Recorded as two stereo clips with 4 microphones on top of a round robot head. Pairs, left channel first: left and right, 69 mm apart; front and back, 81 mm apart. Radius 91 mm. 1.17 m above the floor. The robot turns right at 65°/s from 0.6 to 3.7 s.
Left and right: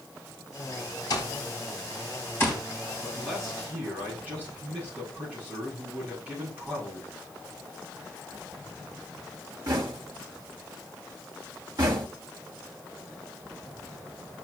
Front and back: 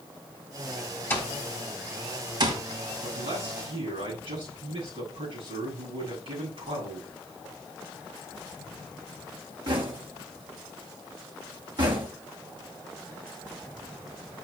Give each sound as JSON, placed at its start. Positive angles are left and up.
{"t": 1.1, "sound": "an alarm clock", "azimuth_deg": 65, "distance_m": 4.0}
{"t": 3.0, "sound": "a man speaking", "azimuth_deg": 155, "distance_m": 7.5}
{"t": 9.7, "sound": "knocking", "azimuth_deg": -135, "distance_m": 1.6}